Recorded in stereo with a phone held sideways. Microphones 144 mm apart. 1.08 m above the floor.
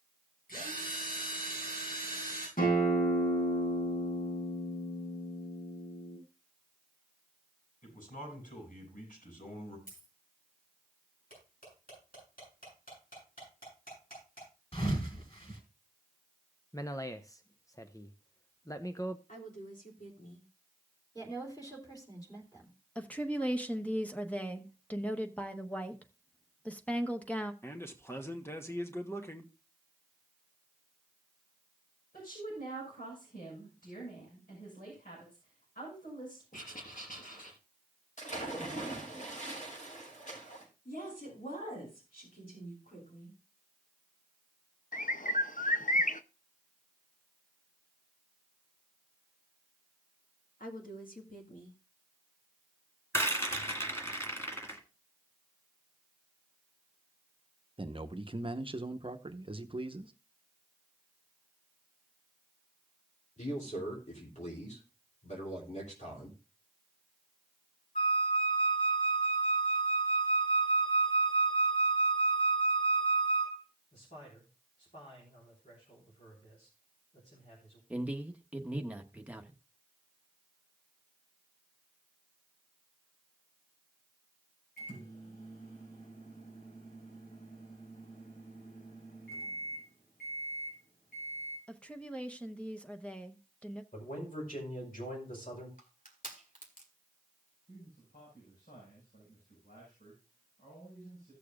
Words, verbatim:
It was not until he had reached his own room. Menelaus, said he, let me go. I will do as you bid me. Yet no official personage met them. Of tribulation these are they, denoted by the white, the spangled gown. And as pleasant as he is good-looking. But she would now cross him, dear man, and his late habits out of the list. Yes, it was, she continued quickly. I will do as you bid me. And nobody can manage his own property as he pleases? Deal, sir, if you please. Better luck next time. The spider, spying on the threshold of her abyss, lets him have his... Indeed, it need not be doubted. Of tribulation these are they, denoted. But when Virginia joined the Southern... Students of popular science, like Mister Blatchford, are always insistent.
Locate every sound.
0.5 s a drill: 85° left, 8.5 m
2.6 s a guitar: 85° left, 9 m
7.8 s a man speaking: 70° left (ahead or behind), 7.5 m
9.9 s a dropped coin: 70° left (ahead or behind), 8 m
11.3 s cutlery clinking: 85° left, 8.5 m
14.7 s a thud: 50° left (ahead or behind), 3 m
16.7 s a man speaking: 20° left (ahead or behind), 0.6 m
19.3 s a woman speaking: 65° left (ahead or behind), 3 m
21.1 s a woman speaking: 25° left (ahead or behind), 3 m
22.9 s a woman speaking: 10° left (ahead or behind), 1.0 m
27.6 s a man speaking: 15° left (ahead or behind), 1.3 m
32.1 s a woman speaking: 85° left, 6 m
36.5 s writing: 70° left (ahead or behind), 3.5 m
38.2 s a splash: 60° left (ahead or behind), 6 m
40.9 s a woman speaking: 80° left, 8.5 m
44.9 s a bird: 65° left (ahead or behind), 0.5 m
50.6 s a woman speaking: 75° left (ahead or behind), 2.0 m
53.1 s a rattle: 20° left (ahead or behind), 1.9 m
57.8 s a man speaking: 35° right (ahead or behind), 0.8 m
63.4 s a man speaking: 55° left (ahead or behind), 3 m
68.0 s a flute: 75° left (ahead or behind), 5.5 m
73.9 s a man speaking: 55° left (ahead or behind), 4 m
77.9 s a man speaking: 10° right (ahead or behind), 1.0 m
84.8 s a microwave: 85° left, 5.5 m
91.7 s a woman speaking: 10° left (ahead or behind), 0.8 m
93.9 s a man speaking: 75° left (ahead or behind), 5 m
95.8 s crushing: 65° left (ahead or behind), 2 m
97.7 s a man speaking: 85° left, 6.5 m